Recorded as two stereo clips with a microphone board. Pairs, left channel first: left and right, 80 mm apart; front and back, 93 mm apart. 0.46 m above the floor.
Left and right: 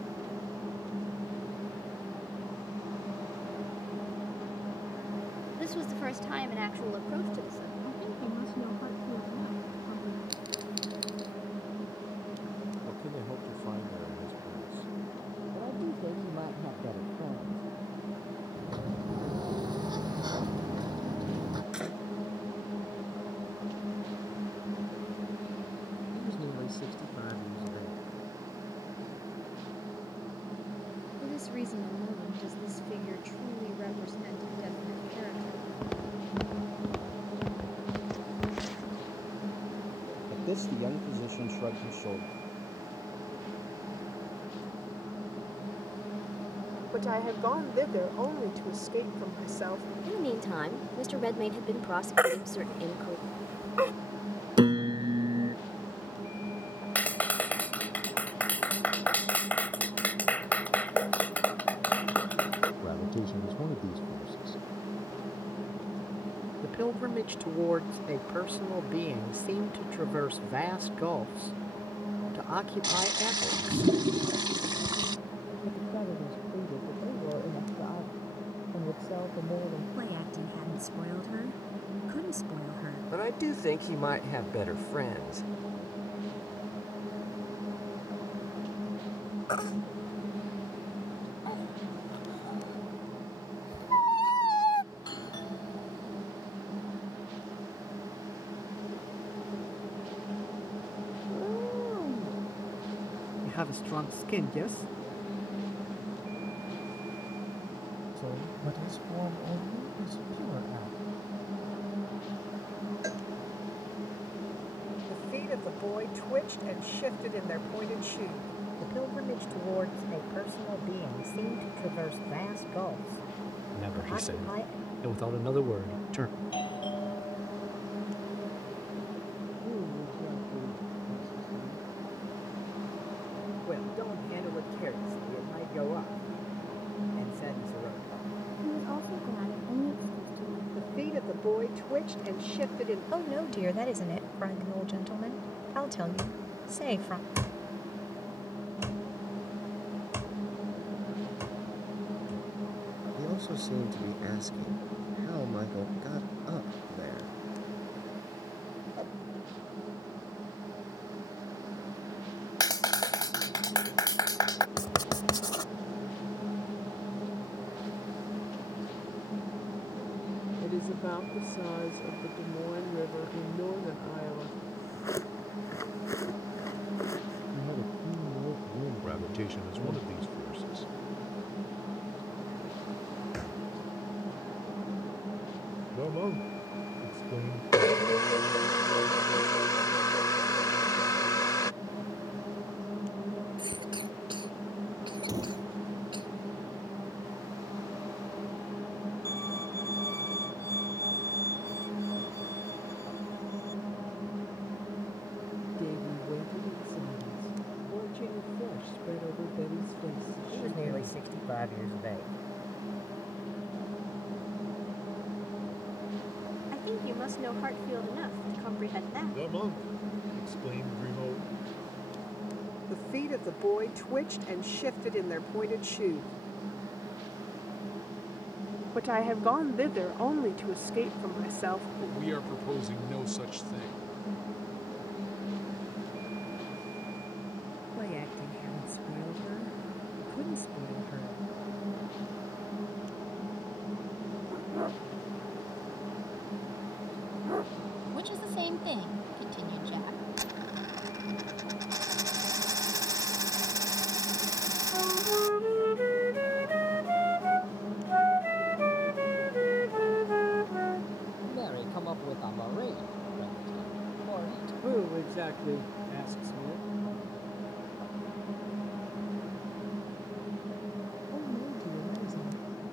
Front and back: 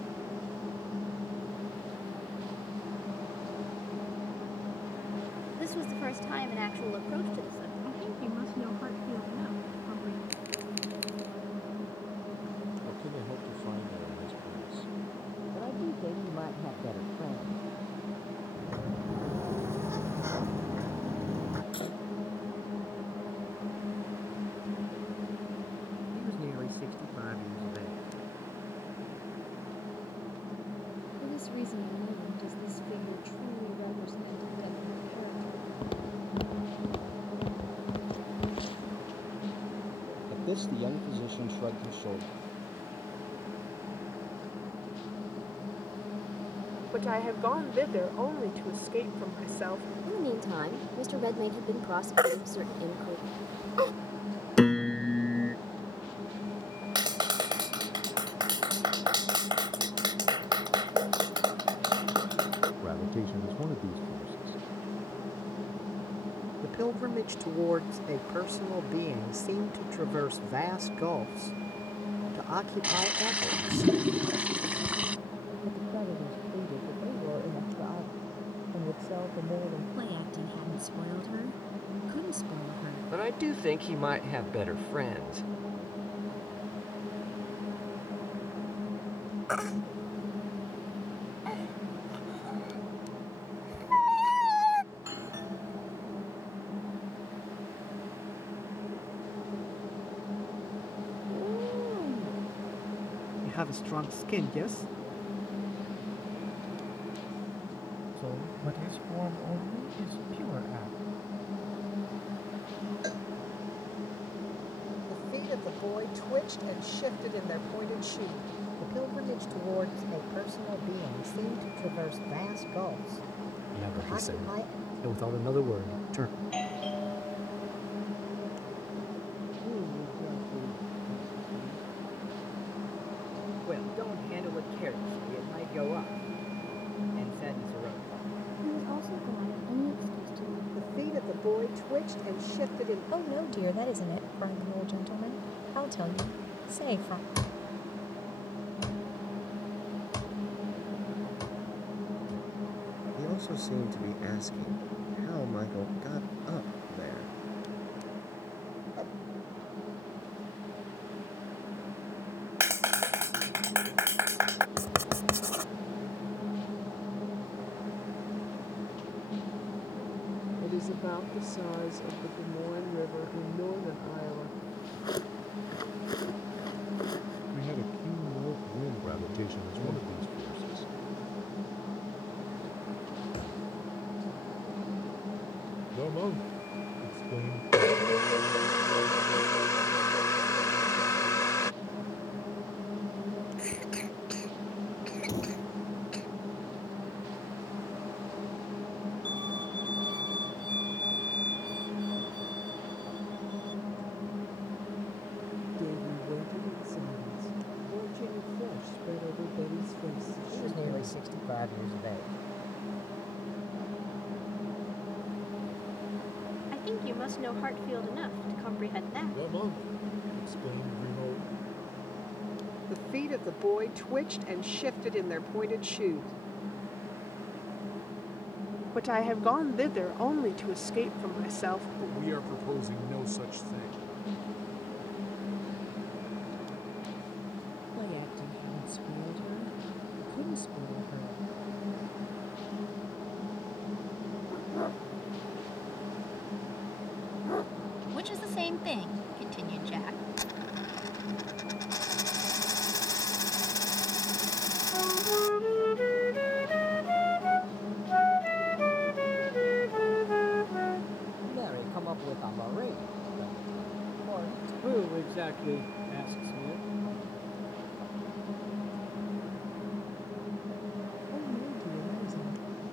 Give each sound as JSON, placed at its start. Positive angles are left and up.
{"t": 5.6, "sound": "a woman speaking", "azimuth_deg": 40}
{"t": 7.8, "sound": "a woman speaking", "azimuth_deg": 100}
{"t": 10.3, "sound": "a pop", "azimuth_deg": -110}
{"t": 12.8, "sound": "a man speaking", "azimuth_deg": -155}
{"t": 15.5, "sound": "a woman speaking", "azimuth_deg": -75}
{"t": 18.6, "sound": "a sliding door", "azimuth_deg": -120}
{"t": 21.7, "sound": "a door slam", "azimuth_deg": -10}
{"t": 26.1, "sound": "a man speaking", "azimuth_deg": 110}
{"t": 31.2, "sound": "a woman speaking", "azimuth_deg": 0}
{"t": 35.8, "sound": "footsteps", "azimuth_deg": 10}
{"t": 40.3, "sound": "a man speaking", "azimuth_deg": -140}
{"t": 46.9, "sound": "a woman speaking", "azimuth_deg": -115}
{"t": 50.1, "sound": "a woman speaking", "azimuth_deg": 170}
{"t": 52.2, "sound": "a baby crying", "azimuth_deg": -150}
{"t": 54.6, "sound": "a piano", "azimuth_deg": -85}
{"t": 57.0, "sound": "a clap", "azimuth_deg": 155}
{"t": 62.8, "sound": "a man speaking", "azimuth_deg": 110}
{"t": 66.6, "sound": "a woman speaking", "azimuth_deg": -145}
{"t": 72.8, "sound": "a toilet flushing", "azimuth_deg": -110}
{"t": 75.6, "sound": "a woman speaking", "azimuth_deg": 125}
{"t": 80.0, "sound": "a woman speaking", "azimuth_deg": -140}
{"t": 83.1, "sound": "a woman speaking", "azimuth_deg": 110}
{"t": 89.5, "sound": "a baby crying", "azimuth_deg": 90}
{"t": 94.9, "sound": "a doorbell", "azimuth_deg": 120}
{"t": 101.3, "sound": "a cat meowing", "azimuth_deg": -175}
{"t": 103.4, "sound": "a man speaking", "azimuth_deg": 55}
{"t": 108.2, "sound": "a man speaking", "azimuth_deg": -110}
{"t": 113.0, "sound": "a cowbell", "azimuth_deg": -140}
{"t": 115.1, "sound": "a woman speaking", "azimuth_deg": 30}
{"t": 118.8, "sound": "a woman speaking", "azimuth_deg": 145}
{"t": 123.7, "sound": "a man speaking", "azimuth_deg": -165}
{"t": 126.4, "sound": "a doorbell", "azimuth_deg": 80}
{"t": 129.6, "sound": "a man speaking", "azimuth_deg": -135}
{"t": 133.7, "sound": "a man speaking", "azimuth_deg": 115}
{"t": 138.6, "sound": "a woman speaking", "azimuth_deg": -160}
{"t": 140.8, "sound": "a woman speaking", "azimuth_deg": -160}
{"t": 143.1, "sound": "a woman speaking", "azimuth_deg": 5}
{"t": 146.2, "sound": "an alarm clock", "azimuth_deg": -40}
{"t": 153.2, "sound": "a man speaking", "azimuth_deg": -50}
{"t": 159.0, "sound": "a whoosh", "azimuth_deg": -130}
{"t": 162.6, "sound": "a clap", "azimuth_deg": 120}
{"t": 164.8, "sound": "writing", "azimuth_deg": 120}
{"t": 170.6, "sound": "a woman speaking", "azimuth_deg": 30}
{"t": 174.6, "sound": "a drawer", "azimuth_deg": 40}
{"t": 177.5, "sound": "a man speaking", "azimuth_deg": -65}
{"t": 179.0, "sound": "a man speaking", "azimuth_deg": 0}
{"t": 183.3, "sound": "a thud", "azimuth_deg": 5}
{"t": 185.9, "sound": "a man speaking", "azimuth_deg": -55}
{"t": 187.7, "sound": "a blender", "azimuth_deg": 50}
{"t": 193.6, "sound": "a cough", "azimuth_deg": -80}
{"t": 195.3, "sound": "a door slam", "azimuth_deg": -50}
{"t": 199.2, "sound": "a violin", "azimuth_deg": 145}
{"t": 205.8, "sound": "a woman speaking", "azimuth_deg": 145}
{"t": 210.5, "sound": "a man speaking", "azimuth_deg": 30}
{"t": 216.7, "sound": "a woman speaking", "azimuth_deg": -65}
{"t": 219.3, "sound": "a man speaking", "azimuth_deg": 10}
{"t": 222.9, "sound": "a woman speaking", "azimuth_deg": 115}
{"t": 228.9, "sound": "a woman speaking", "azimuth_deg": -80}
{"t": 232.0, "sound": "a man speaking", "azimuth_deg": -165}
{"t": 238.0, "sound": "a woman speaking", "azimuth_deg": 25}
{"t": 244.5, "sound": "a dog barking", "azimuth_deg": -50}
{"t": 248.1, "sound": "a woman speaking", "azimuth_deg": -85}
{"t": 250.4, "sound": "a dropped coin", "azimuth_deg": -50}
{"t": 254.9, "sound": "a flute", "azimuth_deg": -70}
{"t": 261.4, "sound": "a man speaking", "azimuth_deg": 125}
{"t": 264.8, "sound": "a man speaking", "azimuth_deg": -125}
{"t": 271.3, "sound": "a woman speaking", "azimuth_deg": 50}